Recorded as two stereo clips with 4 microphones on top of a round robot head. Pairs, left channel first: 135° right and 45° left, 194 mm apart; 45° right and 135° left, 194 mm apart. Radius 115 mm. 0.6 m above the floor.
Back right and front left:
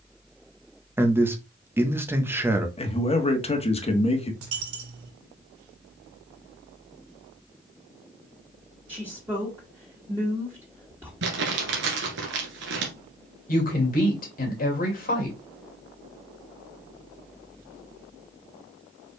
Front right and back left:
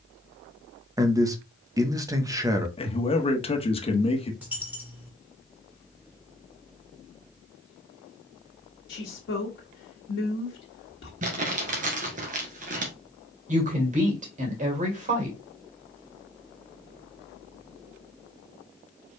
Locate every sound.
1.0 s a man speaking: 100° left, 1.0 m
2.8 s a man speaking: 90° right, 1.2 m
4.4 s a dropped coin: 50° left, 1.9 m
8.9 s a woman speaking: 30° right, 1.8 m
11.2 s crumpling: 80° left, 1.6 m
13.5 s a woman speaking: 175° right, 2.5 m